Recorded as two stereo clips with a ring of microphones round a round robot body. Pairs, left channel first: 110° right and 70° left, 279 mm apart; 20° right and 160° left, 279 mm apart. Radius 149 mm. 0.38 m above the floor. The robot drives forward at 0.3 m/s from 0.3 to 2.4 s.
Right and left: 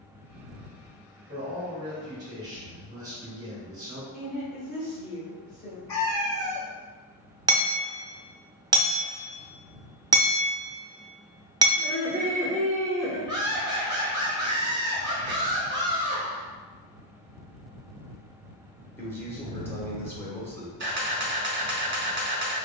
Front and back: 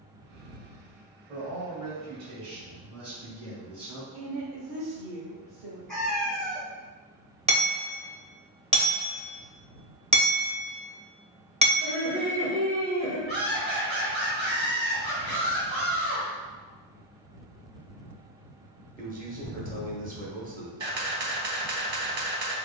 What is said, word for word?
For all reputation must begin with some. Anna, is this you, sir? He was using her tongue in this way mostly.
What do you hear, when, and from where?
1.3 s a man speaking: 115° left, 1.1 m; by 4.0 s 135° left, 1.2 m
4.1 s a woman speaking: 155° left, 1.0 m
5.9 s a cat meowing: 110° right, 0.9 m
7.5 s hammering: 125° left, 0.7 m
11.8 s laughter: 115° left, 1.2 m
13.3 s laughter: 135° left, 1.3 m
19.0 s a man speaking: 175° left, 0.8 m
20.8 s a camera shutter: 110° left, 0.7 m